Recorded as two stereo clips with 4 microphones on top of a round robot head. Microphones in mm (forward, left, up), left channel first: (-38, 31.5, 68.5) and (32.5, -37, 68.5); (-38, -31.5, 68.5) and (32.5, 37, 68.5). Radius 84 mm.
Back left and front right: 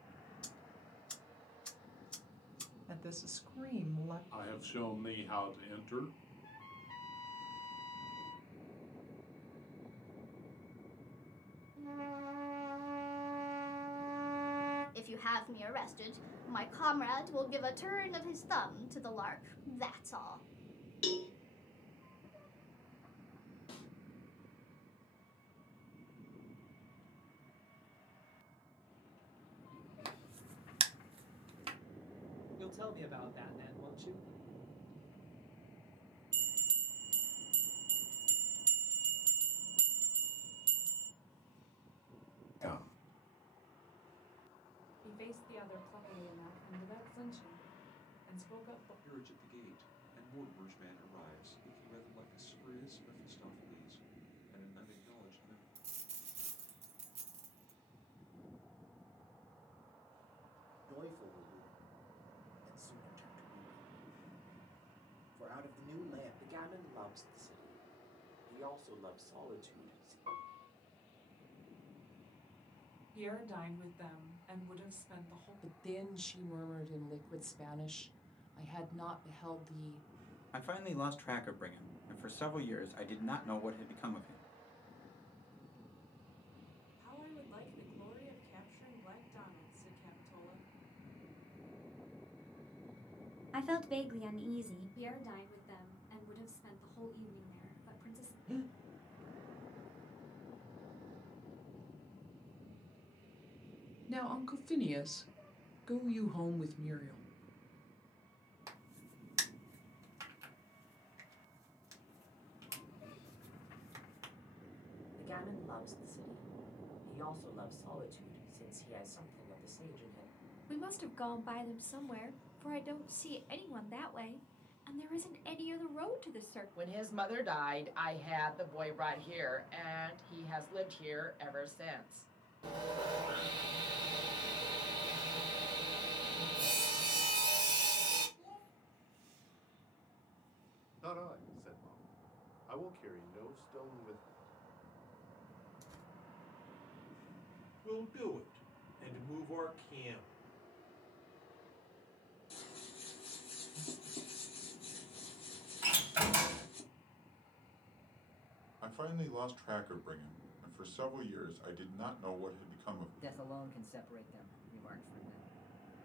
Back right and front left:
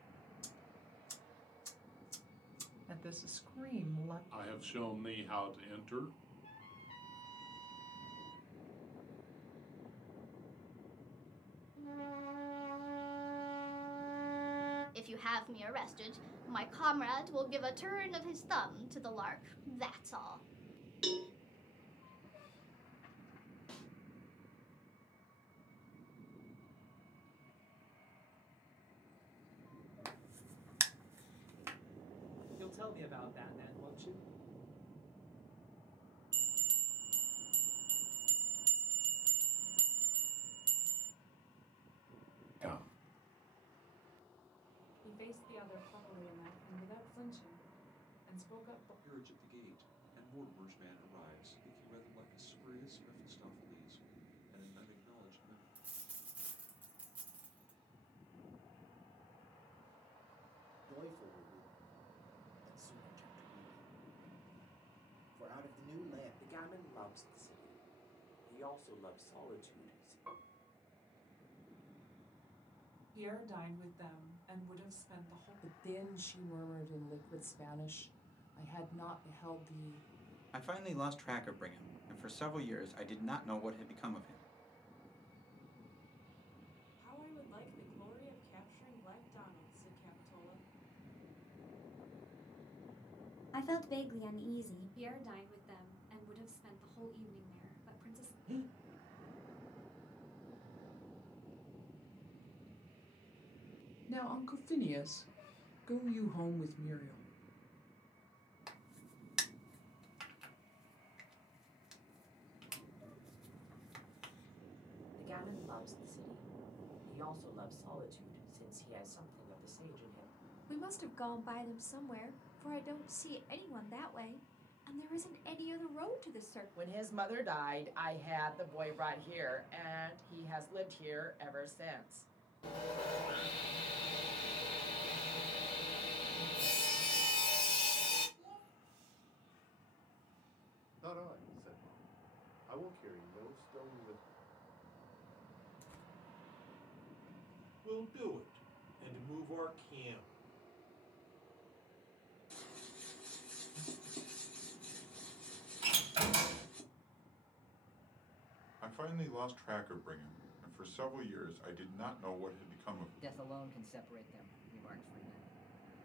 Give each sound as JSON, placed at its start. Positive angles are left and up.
{"t": 0.4, "sound": "ticking", "azimuth_deg": -155, "distance_m": 1.4}
{"t": 2.9, "sound": "a woman speaking", "azimuth_deg": -15, "distance_m": 0.8}
{"t": 4.3, "sound": "a man speaking", "azimuth_deg": 125, "distance_m": 0.8}
{"t": 6.4, "sound": "a trumpet", "azimuth_deg": -165, "distance_m": 1.0}
{"t": 11.8, "sound": "a trumpet", "azimuth_deg": -105, "distance_m": 0.6}
{"t": 14.9, "sound": "a woman speaking", "azimuth_deg": 115, "distance_m": 0.6}
{"t": 21.0, "sound": "a cowbell", "azimuth_deg": 130, "distance_m": 0.6}
{"t": 23.7, "sound": "a snare drum", "azimuth_deg": 145, "distance_m": 0.9}
{"t": 30.1, "sound": "a crack", "azimuth_deg": -20, "distance_m": 0.5}
{"t": 32.6, "sound": "a man speaking", "azimuth_deg": -10, "distance_m": 1.0}
{"t": 36.3, "sound": "a bell", "azimuth_deg": 0, "distance_m": 0.5}
{"t": 42.6, "sound": "a man speaking", "azimuth_deg": 110, "distance_m": 0.8}
{"t": 45.0, "sound": "a woman speaking", "azimuth_deg": 180, "distance_m": 1.1}
{"t": 49.0, "sound": "a man speaking", "azimuth_deg": 90, "distance_m": 1.0}
{"t": 55.8, "sound": "a dropped coin", "azimuth_deg": -30, "distance_m": 0.6}
{"t": 60.9, "sound": "a man speaking", "azimuth_deg": 5, "distance_m": 1.0}
{"t": 66.4, "sound": "a woman speaking", "azimuth_deg": -85, "distance_m": 0.9}
{"t": 70.3, "sound": "a piano", "azimuth_deg": -30, "distance_m": 0.8}
{"t": 73.2, "sound": "a woman speaking", "azimuth_deg": 20, "distance_m": 1.4}
{"t": 75.6, "sound": "a woman speaking", "azimuth_deg": -150, "distance_m": 0.6}
{"t": 80.5, "sound": "a man speaking", "azimuth_deg": 145, "distance_m": 0.7}
{"t": 87.0, "sound": "a woman speaking", "azimuth_deg": -175, "distance_m": 1.5}
{"t": 93.5, "sound": "a woman speaking", "azimuth_deg": -120, "distance_m": 0.7}
{"t": 95.0, "sound": "a woman speaking", "azimuth_deg": 120, "distance_m": 0.9}
{"t": 98.5, "sound": "breathing", "azimuth_deg": 35, "distance_m": 0.6}
{"t": 104.1, "sound": "a woman speaking", "azimuth_deg": -140, "distance_m": 0.6}
{"t": 108.7, "sound": "a crack", "azimuth_deg": -35, "distance_m": 1.2}
{"t": 115.2, "sound": "a woman speaking", "azimuth_deg": 80, "distance_m": 1.6}
{"t": 120.7, "sound": "a woman speaking", "azimuth_deg": -165, "distance_m": 0.7}
{"t": 126.8, "sound": "a woman speaking", "azimuth_deg": 15, "distance_m": 0.7}
{"t": 132.6, "sound": "sawing", "azimuth_deg": -90, "distance_m": 1.0}
{"t": 138.4, "sound": "a child speaking", "azimuth_deg": 65, "distance_m": 1.1}
{"t": 141.0, "sound": "a man speaking", "azimuth_deg": 40, "distance_m": 1.1}
{"t": 145.8, "sound": "tearing paper", "azimuth_deg": -75, "distance_m": 0.7}
{"t": 147.8, "sound": "a man speaking", "azimuth_deg": 70, "distance_m": 1.1}
{"t": 152.5, "sound": "scissors", "azimuth_deg": 145, "distance_m": 0.7}
{"t": 155.8, "sound": "a door slam", "azimuth_deg": 20, "distance_m": 1.2}
{"t": 158.8, "sound": "a man speaking", "azimuth_deg": -30, "distance_m": 1.0}
{"t": 163.2, "sound": "a man speaking", "azimuth_deg": 155, "distance_m": 0.7}